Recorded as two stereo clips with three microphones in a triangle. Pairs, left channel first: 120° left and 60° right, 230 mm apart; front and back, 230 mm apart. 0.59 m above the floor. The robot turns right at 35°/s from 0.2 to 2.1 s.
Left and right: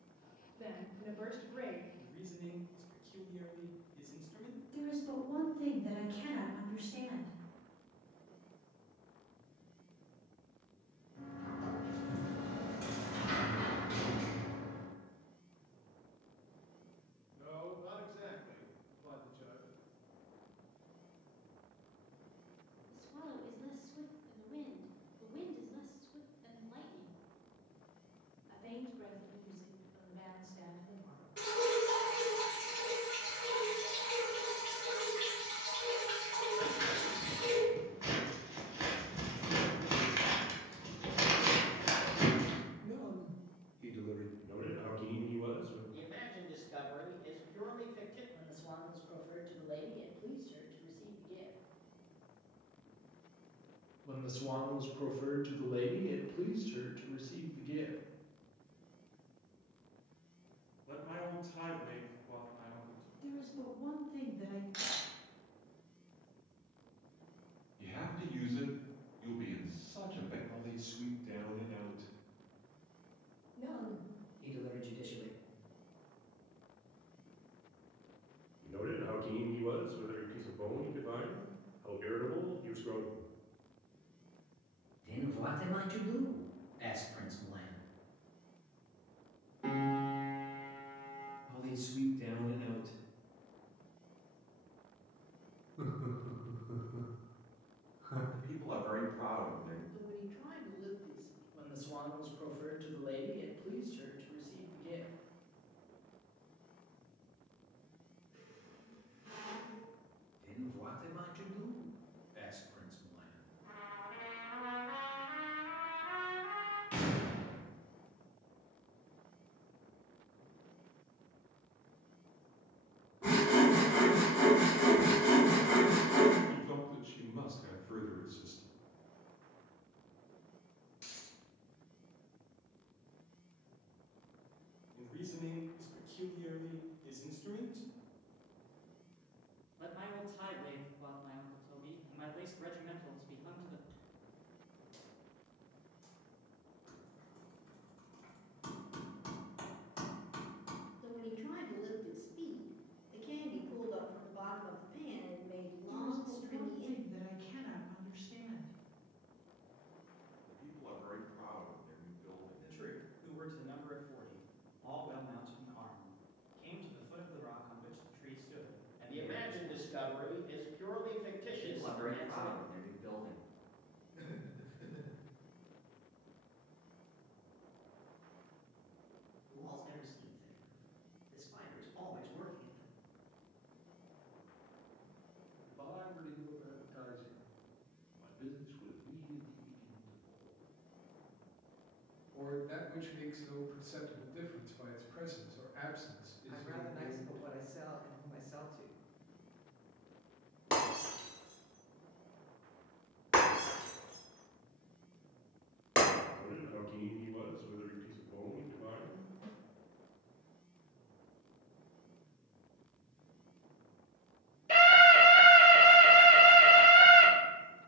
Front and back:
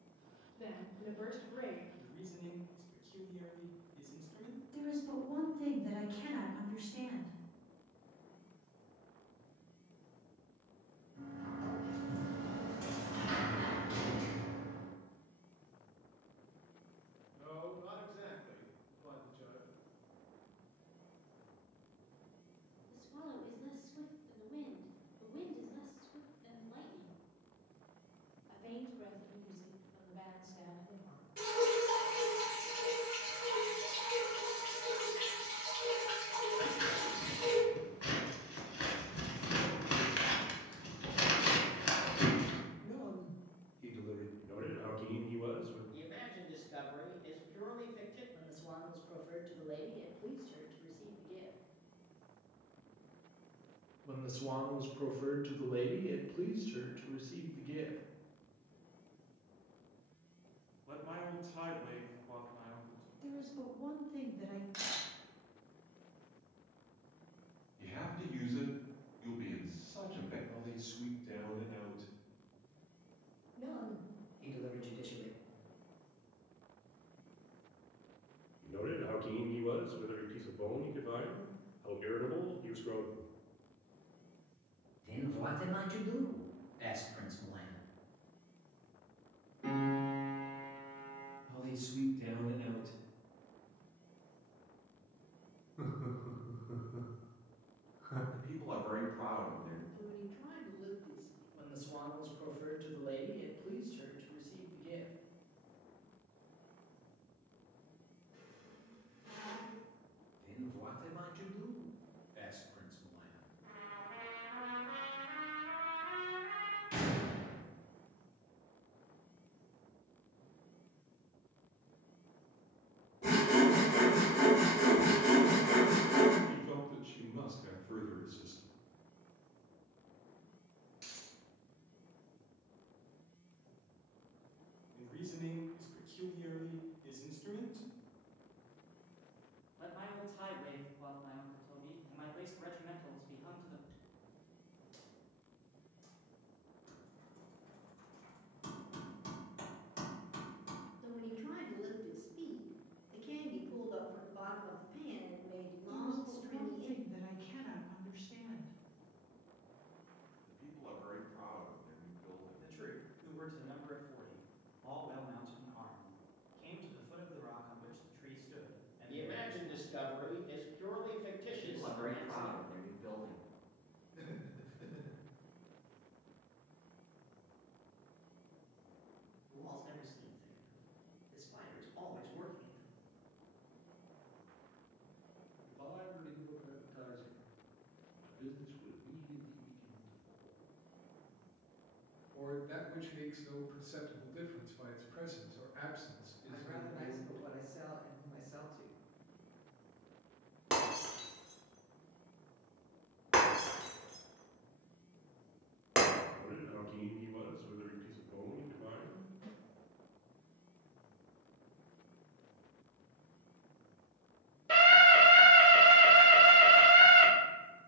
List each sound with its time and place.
0.6 s a woman speaking: 10° right, 0.6 m; by 1.9 s 35° left, 0.6 m
2.0 s a man speaking: 165° right, 0.7 m; by 4.6 s 160° right, 0.7 m
4.7 s a woman speaking: 120° right, 1.4 m
11.2 s a sliding door: 165° left, 1.2 m
17.4 s a man speaking: 100° right, 1.2 m
22.9 s a woman speaking: 25° left, 0.7 m
28.5 s a woman speaking: 125° left, 1.7 m
31.4 s dripping: 145° left, 1.9 m
36.6 s scissors: 15° left, 0.6 m
42.8 s a man speaking: 70° right, 0.8 m
44.4 s a man speaking: 85° right, 0.6 m
45.9 s a man speaking: 25° left, 1.0 m
48.3 s a man speaking: 95° left, 0.6 m
54.0 s a man speaking: 120° left, 0.6 m
60.9 s a man speaking: 130° left, 0.8 m
63.2 s a woman speaking: 90° left, 1.2 m
64.7 s a camera shutter: 105° right, 0.6 m
67.8 s a man speaking: 70° left, 1.1 m
70.5 s a man speaking: 55° right, 0.7 m
73.5 s a man speaking: 90° left, 1.2 m
78.6 s a man speaking: 5° left, 0.6 m
85.0 s a man speaking: 145° left, 1.4 m
89.6 s a piano: 145° right, 1.2 m
91.5 s a man speaking: 145° right, 1.9 m
95.8 s laughter: 85° right, 0.6 m
98.3 s a man speaking: 115° left, 1.4 m
99.9 s a woman speaking: 35° left, 0.8 m
101.5 s a man speaking: 160° right, 1.1 m
108.3 s a squeak: 115° right, 1.1 m
110.4 s a man speaking: 155° right, 1.3 m
113.6 s a trumpet: 120° left, 1.3 m
116.9 s an explosion: 160° right, 0.8 m
123.2 s sawing: 45° left, 1.1 m
126.5 s a man speaking: 125° left, 1.1 m
131.0 s a dropped coin: 140° left, 1.0 m
134.9 s a man speaking: 100° left, 1.2 m
139.8 s a man speaking: 75° right, 0.9 m
143.9 s a dropped coin: 150° right, 1.6 m
146.9 s typing on a keyboard: 175° right, 1.6 m
151.0 s a woman speaking: 150° left, 0.7 m
155.9 s a woman speaking: 115° right, 1.3 m
160.4 s a man speaking: 90° left, 1.3 m
162.6 s a man speaking: 150° left, 1.2 m
169.1 s a man speaking: 45° left, 0.7 m
171.5 s a man speaking: 95° left, 1.3 m
174.2 s laughter: 85° right, 1.3 m
179.5 s a man speaking: 140° left, 1.9 m
185.7 s a man speaking: 165° right, 1.0 m
192.3 s a man speaking: 125° right, 1.0 m
196.5 s a woman speaking: 160° right, 0.5 m
200.7 s breaking glass: 95° left, 1.0 m
206.2 s a man speaking: 150° left, 0.7 m
209.4 s a snare drum: straight behind, 1.2 m
214.7 s a scream: 55° right, 1.3 m